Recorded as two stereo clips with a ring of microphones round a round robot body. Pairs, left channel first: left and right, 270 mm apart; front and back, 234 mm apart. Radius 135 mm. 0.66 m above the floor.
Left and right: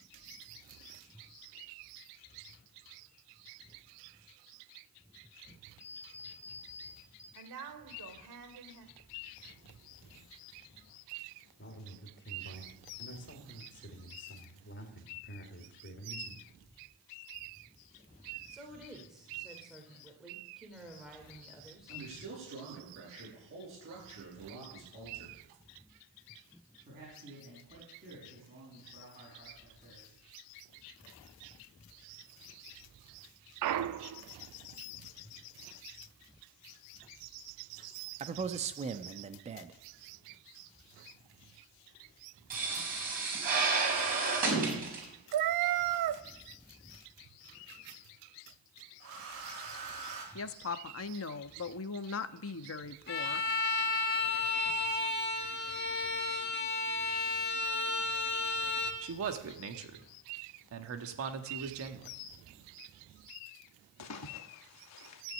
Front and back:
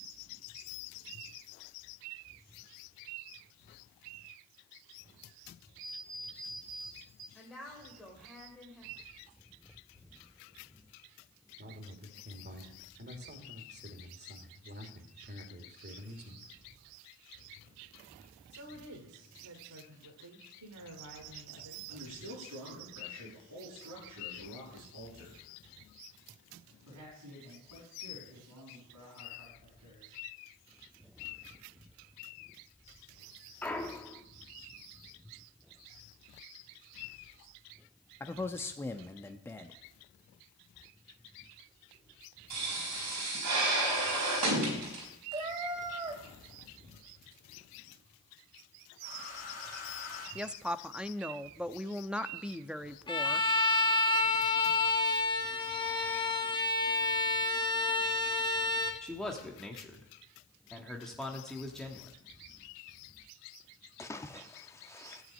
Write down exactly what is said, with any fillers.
And now we go hand in hand. Robin Hood came by, and I saw her sitting inside, laughing, apparently at great amusement. So it is, said Sergeant Whitley, humor-arising the others. Under still stronger pressure, the whole structure of the rock is altered. Perhaps it isn't quite sure it's longing for our heart to hurt. I propose a swim and then bed. Yes, Papa, I know, but we will not be very poor. She was good-natured, and her despondency was genuine.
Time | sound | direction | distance
5.8 | an alarm clock | 150° right | 7 m
7.3 | a woman speaking | 90° right | 2.5 m
11.6 | a man speaking | 135° left | 2.5 m
18.5 | a woman speaking | straight behind | 1.9 m
21.9 | a man speaking | 135° right | 9.5 m
26.9 | a man speaking | 150° right | 5.5 m
33.6 | a clunk | 80° right | 0.6 m
38.2 | a man speaking | 65° right | 0.7 m
42.5 | a pop | 150° right | 5 m
45.3 | a cat meowing | 105° right | 0.8 m
49.0 | a hair dryer | 60° right | 4 m
50.4 | a woman speaking | 95° left | 0.7 m
53.1 | a violin | 60° left | 1.4 m
59.0 | a man speaking | 85° right | 1.4 m
64.0 | a splash | 75° left | 0.9 m